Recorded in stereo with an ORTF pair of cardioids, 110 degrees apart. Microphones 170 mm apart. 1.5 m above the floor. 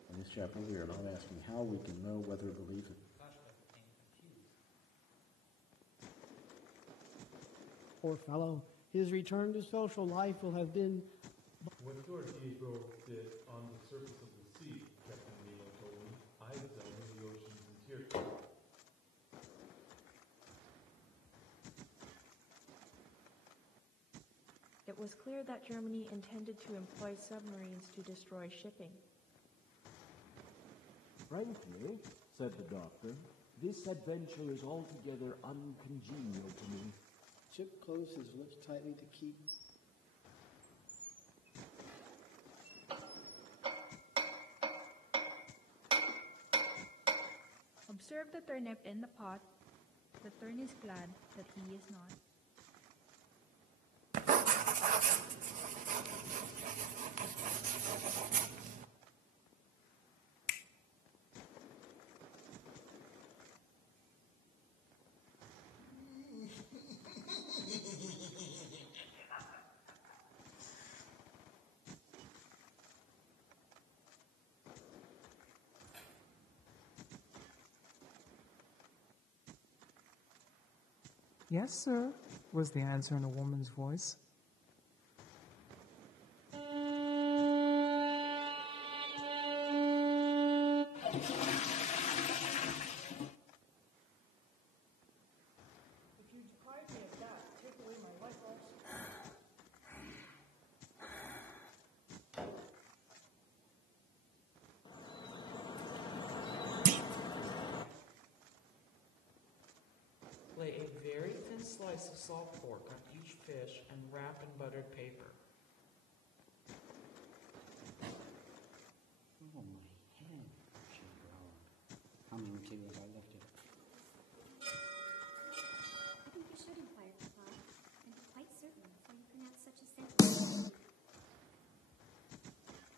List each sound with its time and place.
0.1 s a man speaking: 25° left, 4 m
3.0 s a man speaking: 45° left, 8.5 m
8.0 s a man speaking: 40° left, 1.0 m
11.8 s a man speaking: 5° right, 8 m
18.1 s a door slam: 40° left, 4.5 m
24.9 s a woman speaking: 5° left, 2 m
31.3 s a man speaking: 30° left, 1.8 m
37.5 s a man speaking: 50° left, 3 m
39.5 s a squeak: 10° right, 3.5 m
42.9 s hammering: 30° right, 3 m
47.9 s a woman speaking: straight ahead, 2.0 m
54.1 s writing: 50° right, 2 m
60.5 s a finger snap: 65° left, 1.1 m
65.8 s laughter: 45° left, 5.5 m
70.5 s tearing paper: 50° left, 6 m
75.9 s keys jangling: straight ahead, 7 m
81.5 s a woman speaking: 20° left, 0.8 m
86.5 s a violin: 30° right, 2 m
91.0 s a toilet flushing: 40° left, 1.2 m
96.2 s a woman speaking: 30° right, 6 m
98.8 s a gasp: 10° left, 3.5 m
102.3 s a door slam: 5° right, 7.5 m
104.8 s dripping: 25° left, 2.5 m
106.8 s a clunk: 55° right, 1.2 m
110.6 s a woman speaking: 70° left, 5 m
117.5 s a drawer: 70° right, 8 m
119.4 s a man speaking: 35° right, 3 m
123.6 s a chime: 35° right, 4 m
126.2 s a woman speaking: 70° right, 4.5 m
130.2 s a snare drum: 20° left, 0.9 m